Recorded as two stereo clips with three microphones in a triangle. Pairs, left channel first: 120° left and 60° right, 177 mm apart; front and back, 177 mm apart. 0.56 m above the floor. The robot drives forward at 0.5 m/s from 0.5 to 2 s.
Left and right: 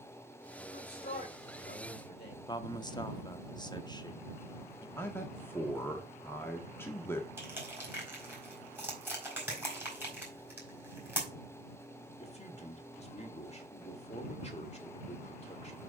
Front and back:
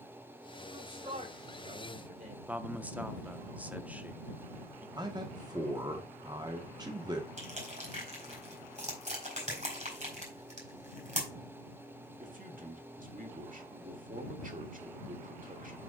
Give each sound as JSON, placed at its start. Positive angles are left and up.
{"t": 0.6, "sound": "a man speaking", "azimuth_deg": 150, "distance_m": 1.7}
{"t": 2.5, "sound": "a man speaking", "azimuth_deg": 110, "distance_m": 0.7}
{"t": 5.0, "sound": "a man speaking", "azimuth_deg": 175, "distance_m": 1.3}
{"t": 7.4, "sound": "crushing", "azimuth_deg": -140, "distance_m": 3.5}
{"t": 12.2, "sound": "a man speaking", "azimuth_deg": 160, "distance_m": 1.6}